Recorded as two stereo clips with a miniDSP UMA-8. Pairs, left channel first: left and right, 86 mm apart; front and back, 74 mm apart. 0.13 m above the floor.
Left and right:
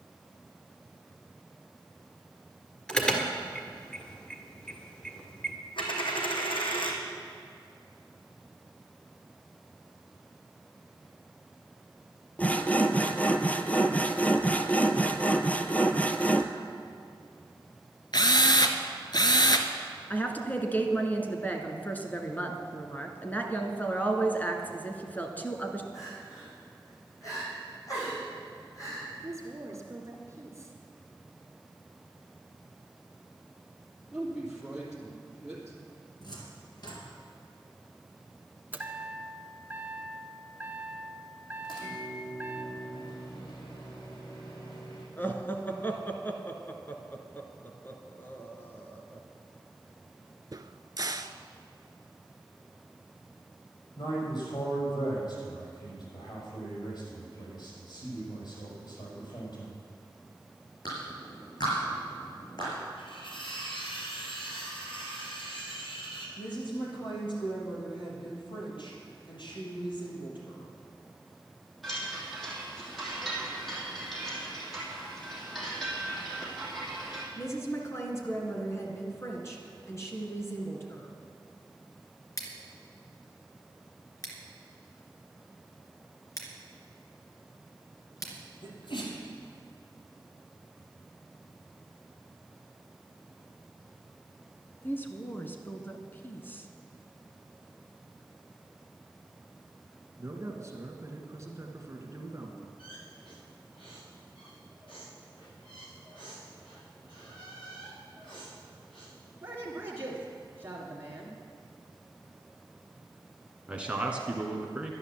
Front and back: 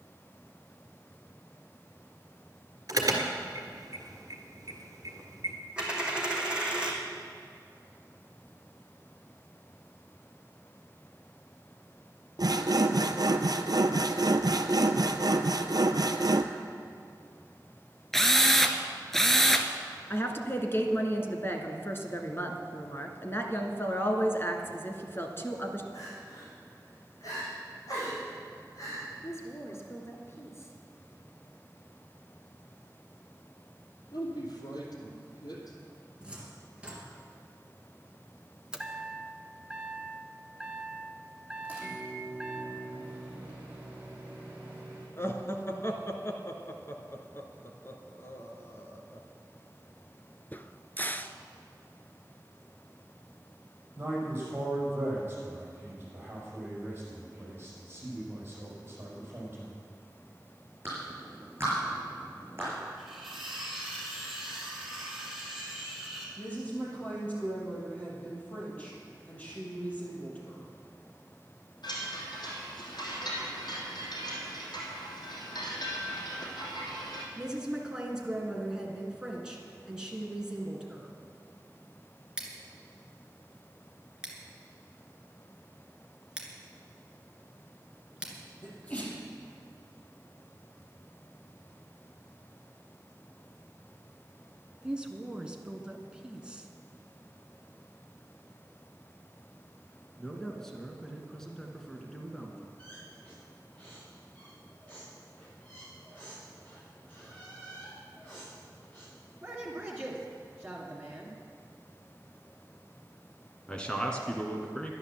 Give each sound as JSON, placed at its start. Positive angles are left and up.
{"t": 2.9, "sound": "an alarm", "azimuth_deg": 165, "distance_m": 1.8}
{"t": 5.8, "sound": "a dropped coin", "azimuth_deg": 100, "distance_m": 2.0}
{"t": 12.4, "sound": "sawing", "azimuth_deg": 160, "distance_m": 0.7}
{"t": 18.1, "sound": "a drill", "azimuth_deg": 85, "distance_m": 0.9}
{"t": 20.1, "sound": "a woman speaking", "azimuth_deg": 30, "distance_m": 1.3}
{"t": 25.9, "sound": "crying", "azimuth_deg": 40, "distance_m": 6.0}
{"t": 29.2, "sound": "a woman speaking", "azimuth_deg": -45, "distance_m": 2.0}
{"t": 34.1, "sound": "a woman speaking", "azimuth_deg": -5, "distance_m": 3.0}
{"t": 36.2, "sound": "a cupboard door", "azimuth_deg": 105, "distance_m": 3.0}
{"t": 38.7, "sound": "a chime", "azimuth_deg": -115, "distance_m": 1.1}
{"t": 41.6, "sound": "a microwave", "azimuth_deg": 115, "distance_m": 4.0}
{"t": 45.2, "sound": "laughter", "azimuth_deg": 35, "distance_m": 1.4}
{"t": 50.5, "sound": "a crack", "azimuth_deg": -60, "distance_m": 0.6}
{"t": 54.0, "sound": "a man speaking", "azimuth_deg": 120, "distance_m": 5.5}
{"t": 60.9, "sound": "a clap", "azimuth_deg": 120, "distance_m": 6.0}
{"t": 63.0, "sound": "cutlery clinking", "azimuth_deg": 95, "distance_m": 3.0}
{"t": 66.4, "sound": "a woman speaking", "azimuth_deg": 70, "distance_m": 3.0}
{"t": 71.8, "sound": "a chime", "azimuth_deg": 0, "distance_m": 3.5}
{"t": 77.4, "sound": "a woman speaking", "azimuth_deg": 105, "distance_m": 1.7}
{"t": 82.4, "sound": "scissors", "azimuth_deg": 110, "distance_m": 2.0}
{"t": 88.6, "sound": "a sneeze", "azimuth_deg": 70, "distance_m": 4.0}
{"t": 94.8, "sound": "a woman speaking", "azimuth_deg": 120, "distance_m": 1.1}
{"t": 100.2, "sound": "a man speaking", "azimuth_deg": -80, "distance_m": 1.9}
{"t": 102.8, "sound": "a squeak", "azimuth_deg": 70, "distance_m": 5.5}
{"t": 109.4, "sound": "a man speaking", "azimuth_deg": -130, "distance_m": 2.0}
{"t": 113.7, "sound": "a man speaking", "azimuth_deg": -50, "distance_m": 1.2}